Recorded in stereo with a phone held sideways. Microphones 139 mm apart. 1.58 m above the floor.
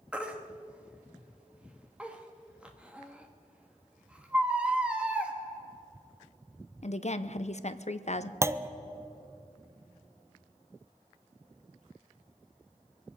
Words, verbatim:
And again, had he spent three thousand...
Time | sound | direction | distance
0.1 | a baby crying | 10° right (ahead or behind) | 1.3 m
6.8 | a woman speaking | 55° left (ahead or behind) | 0.6 m
8.4 | a clunk | 20° right (ahead or behind) | 0.5 m